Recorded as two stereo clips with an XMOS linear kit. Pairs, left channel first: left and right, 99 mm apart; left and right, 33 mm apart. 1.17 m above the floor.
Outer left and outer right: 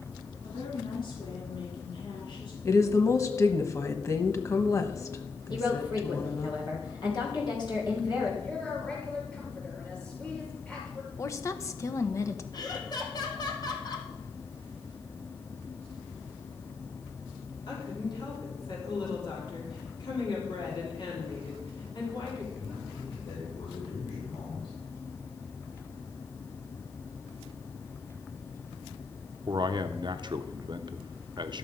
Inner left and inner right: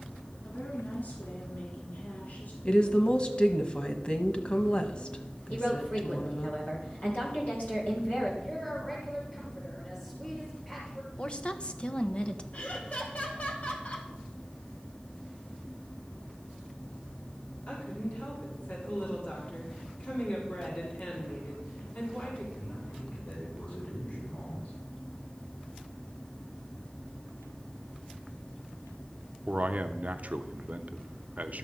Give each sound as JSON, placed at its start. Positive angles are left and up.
{"t": 0.4, "sound": "a woman speaking", "side_deg": 55, "distance_m": 3.0}
{"t": 2.6, "sound": "a woman speaking", "side_deg": 30, "distance_m": 1.2}
{"t": 5.5, "sound": "a woman speaking", "side_deg": 50, "distance_m": 3.5}
{"t": 8.4, "sound": "a woman speaking", "side_deg": 10, "distance_m": 5.0}
{"t": 11.2, "sound": "a woman speaking", "side_deg": 30, "distance_m": 0.9}
{"t": 12.5, "sound": "laughter", "side_deg": 40, "distance_m": 2.0}
{"t": 17.7, "sound": "a woman speaking", "side_deg": 50, "distance_m": 3.5}
{"t": 22.6, "sound": "a man speaking", "side_deg": 60, "distance_m": 6.5}
{"t": 29.5, "sound": "a man speaking", "side_deg": -50, "distance_m": 0.7}